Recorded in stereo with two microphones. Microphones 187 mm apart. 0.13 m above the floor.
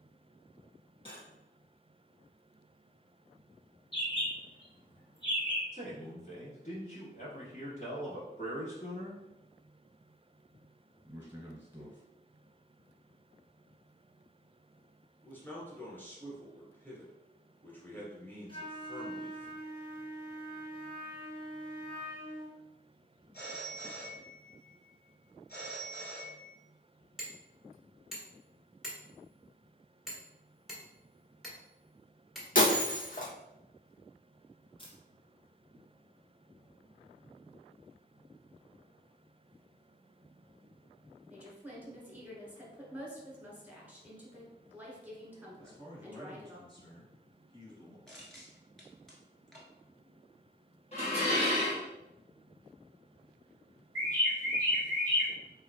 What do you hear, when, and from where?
1.1 s cutlery clinking: 30° left (ahead or behind), 1.5 m
3.9 s a bird: 25° left (ahead or behind), 0.9 m
5.7 s a man speaking: 45° left (ahead or behind), 1.4 m
11.1 s a man speaking: 10° right (ahead or behind), 1.9 m
15.2 s a man speaking: 10° left (ahead or behind), 1.4 m
18.5 s a flute: 30° left (ahead or behind), 1.0 m
23.3 s a phone ringing: 60° left (ahead or behind), 2.0 m
27.2 s hammering: centre (ahead or behind), 1.6 m
32.5 s breaking glass: 50° left (ahead or behind), 0.8 m
34.8 s a camera shutter: 30° left (ahead or behind), 1.2 m
41.3 s a woman speaking: 10° right (ahead or behind), 1.3 m
45.6 s a man speaking: 30° left (ahead or behind), 2.0 m
48.1 s crushing: 5° left (ahead or behind), 1.0 m
50.9 s dishes clattering: 35° left (ahead or behind), 1.6 m
54.0 s a bird: 45° left (ahead or behind), 1.8 m